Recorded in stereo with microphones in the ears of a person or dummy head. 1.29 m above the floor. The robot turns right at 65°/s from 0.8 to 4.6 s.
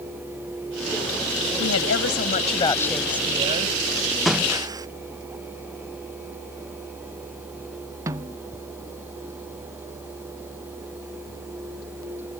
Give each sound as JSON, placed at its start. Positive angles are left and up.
{"t": 1.6, "sound": "a woman speaking", "azimuth_deg": 85}
{"t": 4.2, "sound": "breaking glass", "side_deg": 0}
{"t": 8.1, "sound": "a snare drum", "side_deg": -10}